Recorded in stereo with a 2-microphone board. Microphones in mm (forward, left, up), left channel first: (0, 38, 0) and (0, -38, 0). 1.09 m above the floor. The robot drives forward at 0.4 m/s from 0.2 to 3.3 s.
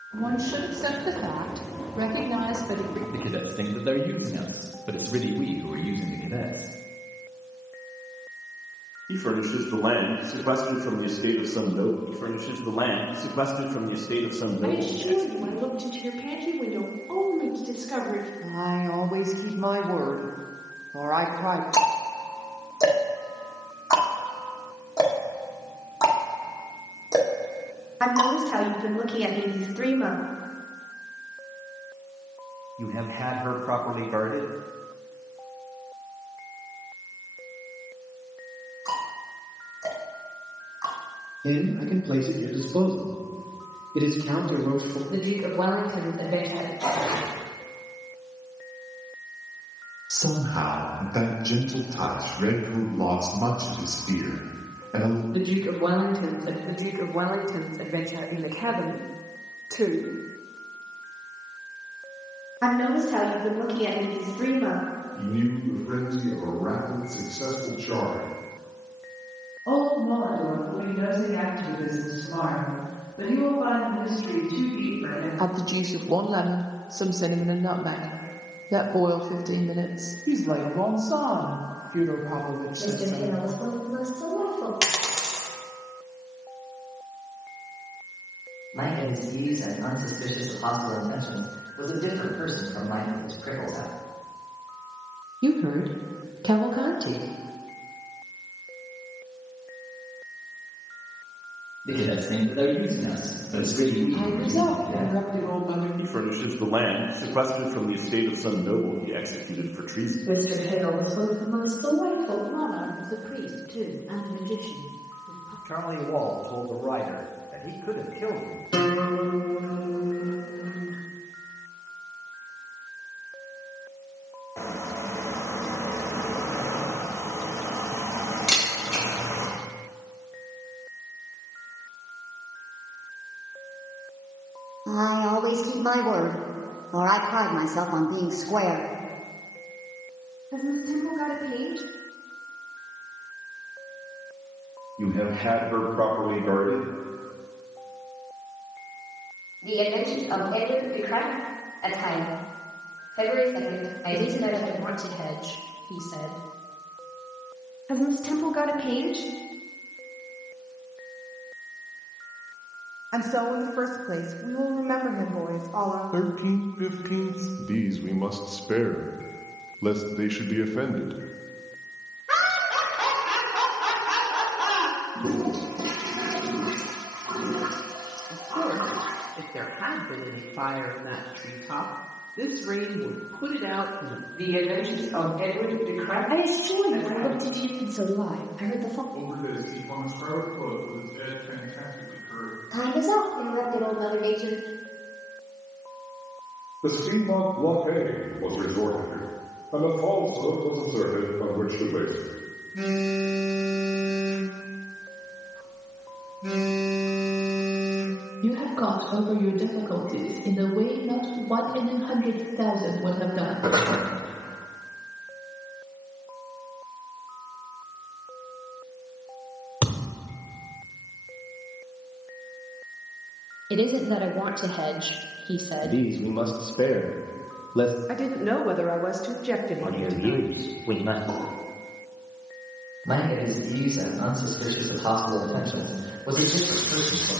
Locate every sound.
0.1 s a woman speaking: 40° right (ahead or behind), 0.9 m; by 3.0 s 45° right (ahead or behind), 0.8 m
3.1 s a man speaking: 20° right (ahead or behind), 0.6 m
9.1 s a man speaking: 50° right (ahead or behind), 0.9 m
12.1 s a man speaking: 40° left (ahead or behind), 0.6 m
14.6 s a woman speaking: 15° right (ahead or behind), 0.9 m
18.4 s a woman speaking: 40° right (ahead or behind), 0.5 m
21.7 s ticking: 50° left (ahead or behind), 1.2 m
28.0 s a woman speaking: 10° right (ahead or behind), 1.0 m
32.8 s a man speaking: 35° right (ahead or behind), 0.7 m
38.9 s ticking: 55° right (ahead or behind), 1.6 m
41.4 s a man speaking: 75° right (ahead or behind), 1.2 m
45.1 s a woman speaking: 65° right (ahead or behind), 1.6 m
46.8 s tearing paper: 60° left (ahead or behind), 1.4 m
50.1 s a man speaking: 60° right (ahead or behind), 1.1 m
55.3 s a woman speaking: 75° right (ahead or behind), 1.1 m
56.6 s a woman speaking: 45° right (ahead or behind), 0.6 m
62.6 s a woman speaking: 10° right (ahead or behind), 1.9 m
65.2 s a man speaking: 5° left (ahead or behind), 2 m
69.7 s a woman speaking: 80° left, 2 m
75.4 s a woman speaking: 55° right (ahead or behind), 0.5 m
80.3 s a woman speaking: 45° right (ahead or behind), 0.9 m
82.8 s a woman speaking: 5° left (ahead or behind), 2 m
84.8 s a dropped coin: 10° right (ahead or behind), 0.8 m
88.7 s a man speaking: 60° left (ahead or behind), 2.5 m
95.4 s a woman speaking: 70° right (ahead or behind), 0.5 m
101.8 s a man speaking: 30° left (ahead or behind), 2 m
104.1 s a woman speaking: 65° left (ahead or behind), 1.2 m
106.0 s a man speaking: 35° right (ahead or behind), 0.8 m
110.3 s a woman speaking: 20° right (ahead or behind), 2.5 m
112.4 s a woman speaking: 25° left (ahead or behind), 1.9 m
115.7 s a man speaking: 30° left (ahead or behind), 0.9 m
118.7 s a guitar: 70° left (ahead or behind), 2.0 m
124.6 s a squeak: 35° left (ahead or behind), 0.7 m
128.5 s a camera shutter: 10° right (ahead or behind), 2 m
134.9 s a woman speaking: 45° right (ahead or behind), 0.6 m
140.5 s a woman speaking: 70° right (ahead or behind), 1.1 m
145.0 s a man speaking: 75° right (ahead or behind), 1.2 m
149.6 s a woman speaking: 60° left (ahead or behind), 2.5 m
154.1 s a woman speaking: 45° left (ahead or behind), 0.8 m
157.9 s a woman speaking: 10° left (ahead or behind), 0.7 m
163.1 s a woman speaking: 45° right (ahead or behind), 0.6 m
166.1 s a man speaking: 35° left (ahead or behind), 0.6 m
167.6 s a man speaking: 5° right (ahead or behind), 0.5 m
172.3 s laughter: 10° right (ahead or behind), 2.0 m
175.2 s a toilet flushing: 60° right (ahead or behind), 1.0 m
178.3 s a woman speaking: 30° right (ahead or behind), 0.6 m
184.3 s a woman speaking: 10° right (ahead or behind), 2.5 m
186.3 s a woman speaking: 30° left (ahead or behind), 1.0 m
187.8 s a woman speaking: 5° right (ahead or behind), 0.9 m
189.1 s a man speaking: 65° left (ahead or behind), 1.8 m
192.7 s a woman speaking: 55° left (ahead or behind), 1.3 m
196.8 s a man speaking: 75° left (ahead or behind), 1.6 m
202.7 s a phone buzzing: 5° right (ahead or behind), 1.9 m
208.4 s a woman speaking: 25° right (ahead or behind), 1.1 m
213.6 s breathing: 60° right (ahead or behind), 0.7 m
219.8 s a thud: 25° left (ahead or behind), 1.2 m
223.7 s a woman speaking: 80° right, 0.6 m
225.8 s a man speaking: 75° left (ahead or behind), 0.6 m
228.1 s a woman speaking: centre (ahead or behind), 0.6 m
229.8 s a man speaking: 25° left (ahead or behind), 0.8 m
231.3 s a pop: 45° left (ahead or behind), 2.5 m
233.1 s a man speaking: 65° right (ahead or behind), 1.6 m
236.3 s a running tap: 55° left (ahead or behind), 1.7 m